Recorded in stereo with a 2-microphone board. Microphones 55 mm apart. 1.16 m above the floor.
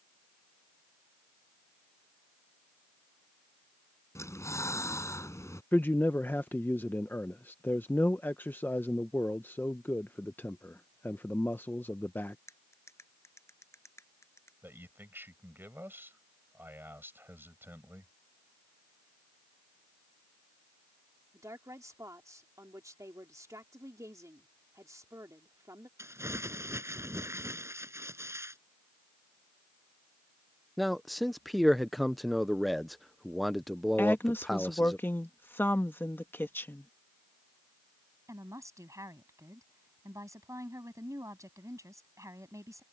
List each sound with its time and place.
4.2 s breathing: 60° left (ahead or behind)
5.7 s a man speaking: 35° left (ahead or behind)
12.5 s cutlery clinking: 55° left (ahead or behind)
14.6 s a man speaking: 40° right (ahead or behind)
21.3 s a woman speaking: 75° right (ahead or behind)
26.0 s crumpling: 55° right (ahead or behind)
30.8 s a man speaking: centre (ahead or behind)
34.0 s a woman speaking: 40° left (ahead or behind)
38.3 s a woman speaking: 70° right (ahead or behind)